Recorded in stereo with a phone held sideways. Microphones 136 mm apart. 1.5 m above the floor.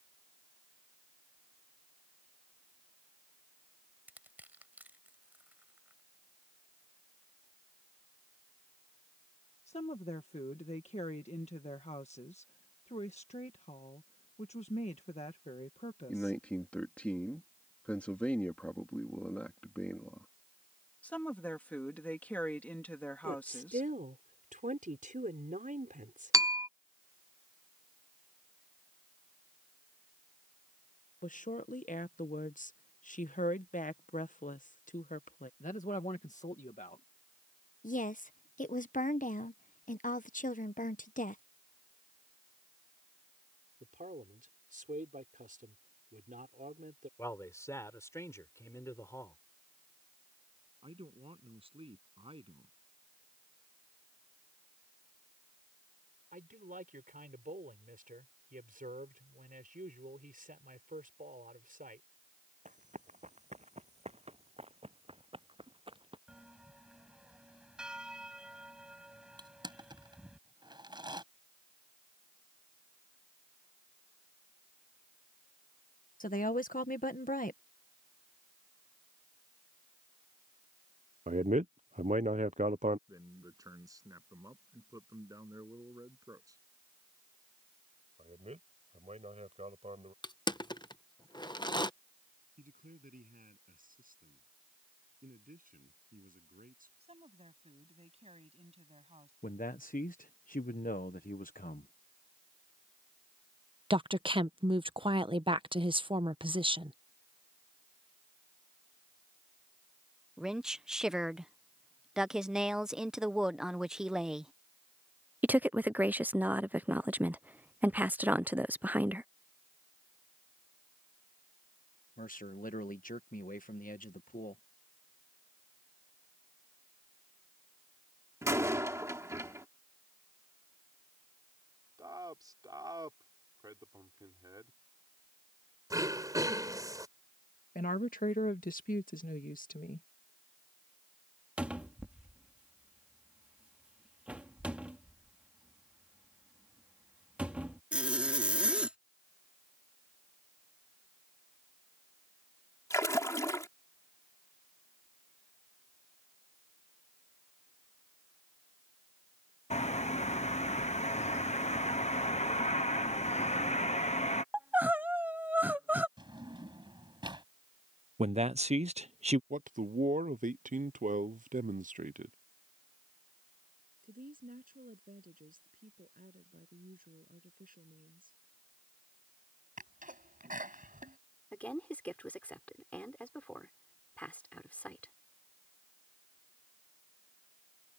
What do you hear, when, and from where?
4.1 s crushing: 10° right (ahead or behind)
9.7 s a woman speaking: 55° left (ahead or behind)
16.1 s a man speaking: 10° left (ahead or behind)
21.0 s a woman speaking: 10° left (ahead or behind)
23.2 s a woman speaking: 75° right (ahead or behind)
26.3 s a bell: 25° right (ahead or behind)
31.2 s a woman speaking: 70° left (ahead or behind)
35.6 s a man speaking: 65° left (ahead or behind)
37.8 s a woman speaking: 70° left (ahead or behind)
43.8 s a man speaking: 75° right (ahead or behind)
47.2 s a man speaking: 20° left (ahead or behind)
50.8 s a man speaking: 40° right (ahead or behind)
56.3 s a man speaking: 85° right
62.6 s running footsteps: 60° right (ahead or behind); by 66.2 s 40° right (ahead or behind)
66.3 s a bell: 5° right (ahead or behind)
69.4 s crushing: 30° right (ahead or behind)
76.2 s a woman speaking: 80° left
81.3 s a man speaking: 60° right (ahead or behind)
83.1 s a man speaking: 25° right (ahead or behind)
88.2 s a man speaking: 50° right (ahead or behind)
90.2 s crushing: 30° left (ahead or behind)
92.6 s a man speaking: 85° right
97.0 s a woman speaking: 50° right (ahead or behind)
99.4 s a man speaking: 80° left
103.9 s a woman speaking: 40° right (ahead or behind)
110.4 s a woman speaking: 5° right (ahead or behind)
115.4 s a woman speaking: 10° right (ahead or behind)
122.2 s a man speaking: 80° left
128.4 s a door slam: 20° right (ahead or behind)
132.0 s a man speaking: 25° right (ahead or behind)
135.9 s throat clearing: 25° right (ahead or behind)
137.8 s a woman speaking: 85° left
141.6 s a cupboard door: 10° right (ahead or behind)
147.9 s a zipper: 10° right (ahead or behind)
152.9 s a splash: 25° left (ahead or behind)
159.7 s a bird: 55° left (ahead or behind)
164.5 s crying: 15° right (ahead or behind)
166.2 s a drawer: 35° right (ahead or behind)
168.2 s a man speaking: 50° right (ahead or behind)
169.5 s a man speaking: 70° right (ahead or behind)
174.0 s a woman speaking: 85° right
179.8 s a sneeze: 75° right (ahead or behind)
181.5 s a woman speaking: 10° left (ahead or behind)